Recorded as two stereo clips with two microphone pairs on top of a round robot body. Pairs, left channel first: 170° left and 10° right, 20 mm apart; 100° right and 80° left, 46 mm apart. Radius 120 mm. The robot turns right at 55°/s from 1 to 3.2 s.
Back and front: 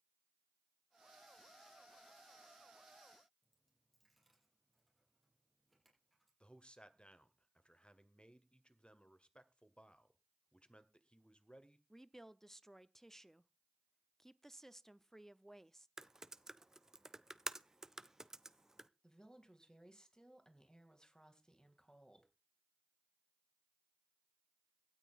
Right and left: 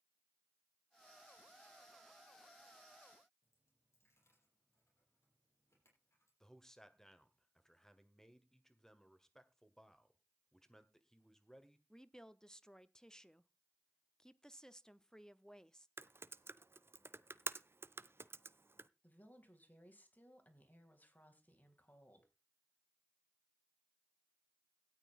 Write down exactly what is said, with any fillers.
The host sat down after having made each of them a respectful bow, which meant that he was ready. Rebuild destroyed tissue. Keep the system free of waste. The village was very still and the air was frosty and cold.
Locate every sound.
3.4 s a dropped coin: 105° right, 8 m
6.4 s a man speaking: 175° right, 2 m
11.9 s a woman speaking: 150° right, 1.1 m
16.0 s typing on a keyboard: 55° left, 0.7 m
19.0 s a woman speaking: 145° right, 3.5 m